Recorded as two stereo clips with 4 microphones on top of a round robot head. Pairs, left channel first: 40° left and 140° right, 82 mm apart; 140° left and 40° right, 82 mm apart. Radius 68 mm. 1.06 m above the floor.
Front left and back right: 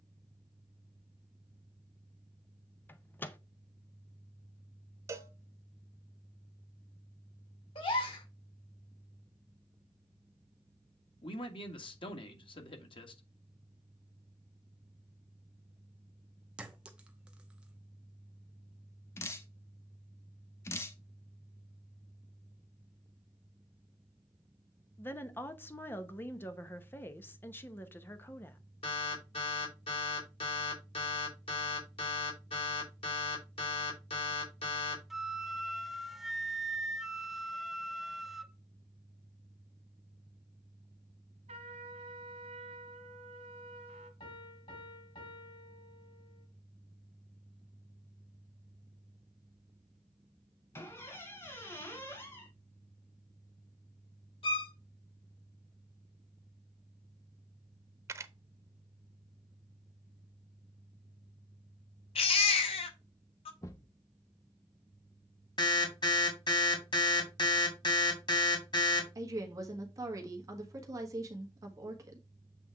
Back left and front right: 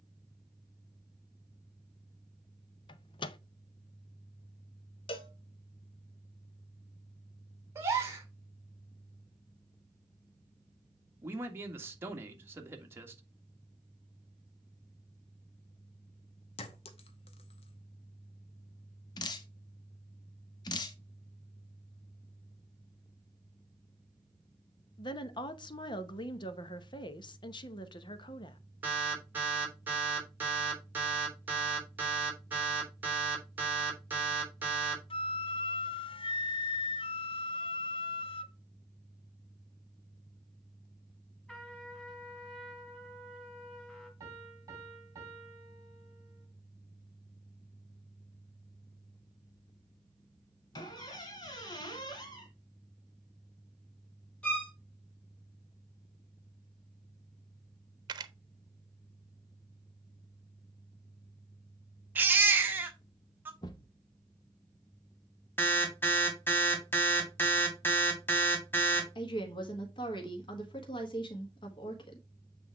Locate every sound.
2.9 s a microwave: 110° left, 0.6 m
5.1 s a cowbell: 160° left, 0.9 m
7.8 s a gasp: 20° left, 2.5 m
11.2 s a man speaking: 20° left, 1.8 m
16.6 s a clink: 140° left, 0.9 m
19.2 s dripping: 100° left, 0.6 m
25.0 s a woman speaking: 110° left, 1.0 m
28.8 s an alarm: 30° left, 3.5 m
35.1 s a flute: 135° left, 0.6 m
41.5 s a trumpet: 140° right, 1.9 m
44.2 s a piano: 15° left, 3 m
50.7 s a squeak: 105° left, 1.3 m
54.4 s a violin: 65° left, 2.5 m
58.1 s a camera shutter: 80° right, 0.7 m
62.1 s a baby crying: 30° left, 1.2 m
63.6 s a thud: 100° left, 0.8 m
65.6 s an alarm: 75° left, 3 m
69.2 s a woman speaking: 170° left, 1.4 m